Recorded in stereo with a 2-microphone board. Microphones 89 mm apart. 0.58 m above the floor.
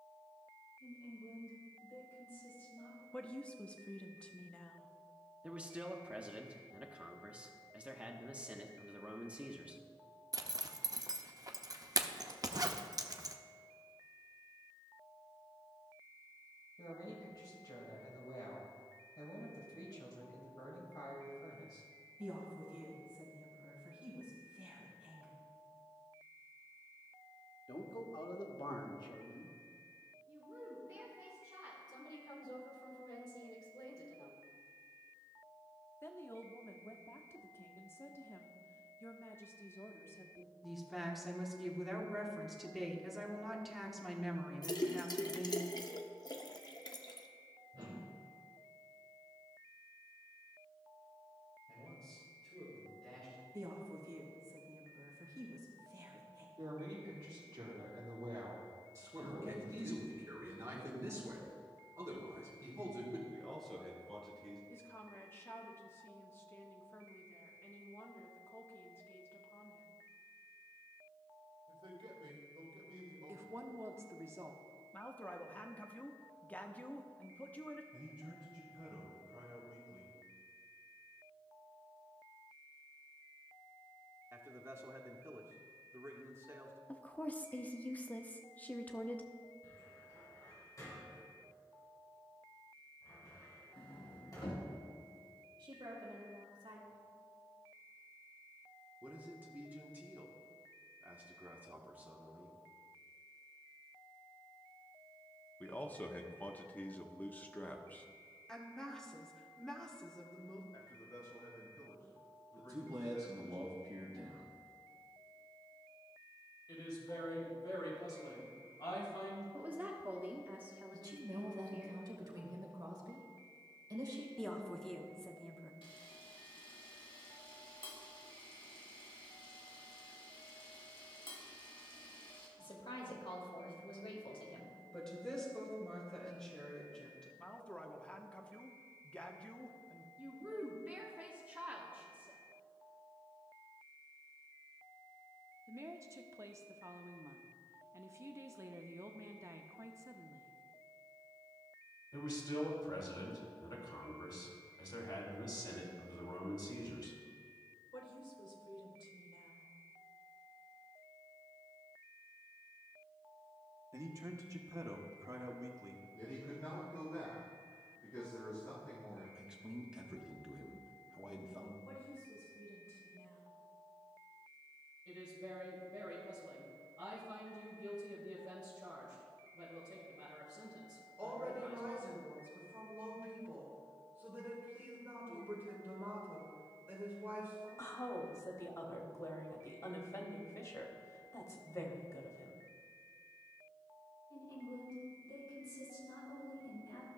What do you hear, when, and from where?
0.8 s a woman speaking: 60° left (ahead or behind), 2.5 m; by 3.0 s 15° left (ahead or behind), 3 m
3.1 s a woman speaking: 10° left (ahead or behind), 0.6 m
5.4 s a man speaking: 15° right (ahead or behind), 0.7 m
10.3 s a zipper: 45° right (ahead or behind), 0.5 m
16.8 s a man speaking: 50° left (ahead or behind), 2.5 m
22.2 s a woman speaking: 15° right (ahead or behind), 3.5 m
27.7 s a man speaking: 55° left (ahead or behind), 1.1 m
30.3 s a woman speaking: 30° right (ahead or behind), 3.5 m
31.9 s a woman speaking: 50° left (ahead or behind), 1.9 m
36.0 s a woman speaking: 25° left (ahead or behind), 0.8 m
40.6 s a woman speaking: centre (ahead or behind), 1.2 m
44.6 s a splash: 50° left (ahead or behind), 0.6 m
47.7 s a whoosh: 60° right (ahead or behind), 2 m
51.7 s a man speaking: 10° left (ahead or behind), 3 m
53.5 s a woman speaking: 45° right (ahead or behind), 2 m
56.6 s a man speaking: 50° right (ahead or behind), 1.6 m
59.0 s a man speaking: 35° right (ahead or behind), 2.5 m
63.3 s a man speaking: 5° left (ahead or behind), 1.7 m
64.7 s a woman speaking: 25° left (ahead or behind), 0.9 m
71.7 s a man speaking: 70° right (ahead or behind), 2 m
73.3 s a woman speaking: 30° right (ahead or behind), 0.8 m
74.9 s a woman speaking: 15° left (ahead or behind), 0.7 m
77.9 s a man speaking: 15° right (ahead or behind), 2.5 m
84.3 s a man speaking: 30° right (ahead or behind), 0.9 m
86.9 s a woman speaking: 15° left (ahead or behind), 0.6 m
89.6 s a cupboard door: 40° left (ahead or behind), 2.5 m
93.8 s a sliding door: 75° left (ahead or behind), 1.7 m
95.6 s a woman speaking: 65° right (ahead or behind), 2 m
99.0 s a man speaking: 20° right (ahead or behind), 1.1 m
105.6 s a man speaking: 20° left (ahead or behind), 0.7 m
108.5 s a woman speaking: 10° left (ahead or behind), 1.5 m
110.7 s a man speaking: 45° left (ahead or behind), 2.5 m
112.6 s a man speaking: 40° right (ahead or behind), 2 m
116.7 s a woman speaking: 50° left (ahead or behind), 3 m
119.5 s a woman speaking: 20° right (ahead or behind), 1.2 m
120.9 s a woman speaking: 45° right (ahead or behind), 1.9 m
124.4 s a woman speaking: 10° left (ahead or behind), 1.0 m
125.8 s a camera shutter: 70° left (ahead or behind), 2 m
132.6 s a woman speaking: 70° left (ahead or behind), 1.8 m
134.9 s a woman speaking: 10° left (ahead or behind), 2.5 m
137.4 s a woman speaking: 15° left (ahead or behind), 0.7 m
140.2 s a woman speaking: 15° right (ahead or behind), 1.3 m
145.7 s a woman speaking: 35° right (ahead or behind), 0.7 m
152.1 s a man speaking: 55° left (ahead or behind), 2.5 m
157.9 s a woman speaking: 60° left (ahead or behind), 1.5 m
163.9 s a man speaking: 35° right (ahead or behind), 1.0 m
166.1 s a man speaking: 40° left (ahead or behind), 2.5 m
169.3 s a man speaking: 10° right (ahead or behind), 1.0 m
171.8 s a woman speaking: 35° left (ahead or behind), 2 m
175.1 s a woman speaking: 15° right (ahead or behind), 3.5 m
181.2 s a woman speaking: 25° right (ahead or behind), 2.5 m
187.8 s a woman speaking: 35° left (ahead or behind), 1.4 m
194.3 s a woman speaking: 50° left (ahead or behind), 3 m